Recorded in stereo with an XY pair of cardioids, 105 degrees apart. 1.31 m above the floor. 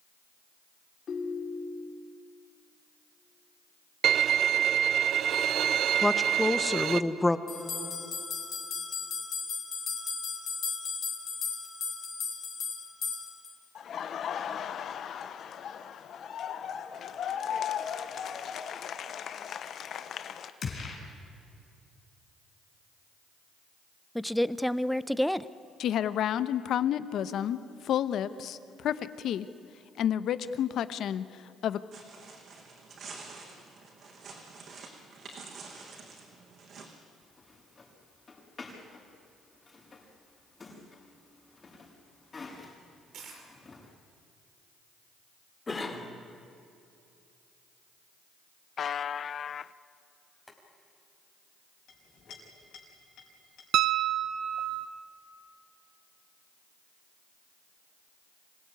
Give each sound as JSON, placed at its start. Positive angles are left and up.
{"t": 1.1, "sound": "a ringtone", "azimuth_deg": 50, "distance_m": 3.0}
{"t": 4.0, "sound": "a violin", "azimuth_deg": -60, "distance_m": 0.7}
{"t": 6.0, "sound": "a woman speaking", "azimuth_deg": 10, "distance_m": 1.0}
{"t": 7.5, "sound": "a bell", "azimuth_deg": 55, "distance_m": 6.0}
{"t": 13.8, "sound": "laughter", "azimuth_deg": 60, "distance_m": 1.0}
{"t": 20.6, "sound": "a gunshot", "azimuth_deg": 50, "distance_m": 4.0}
{"t": 24.1, "sound": "a woman speaking", "azimuth_deg": 0, "distance_m": 0.7}
{"t": 25.8, "sound": "a woman speaking", "azimuth_deg": 65, "distance_m": 0.9}
{"t": 31.9, "sound": "footsteps", "azimuth_deg": -55, "distance_m": 4.5}
{"t": 37.2, "sound": "footsteps", "azimuth_deg": 30, "distance_m": 7.0}
{"t": 43.1, "sound": "a dropped coin", "azimuth_deg": -70, "distance_m": 6.0}
{"t": 45.7, "sound": "a cough", "azimuth_deg": 25, "distance_m": 3.5}
{"t": 48.8, "sound": "a buzzer", "azimuth_deg": 50, "distance_m": 0.5}
{"t": 50.5, "sound": "boiling", "azimuth_deg": 15, "distance_m": 4.0}
{"t": 51.9, "sound": "a clink", "azimuth_deg": 65, "distance_m": 5.5}
{"t": 53.7, "sound": "a piano", "azimuth_deg": -70, "distance_m": 1.0}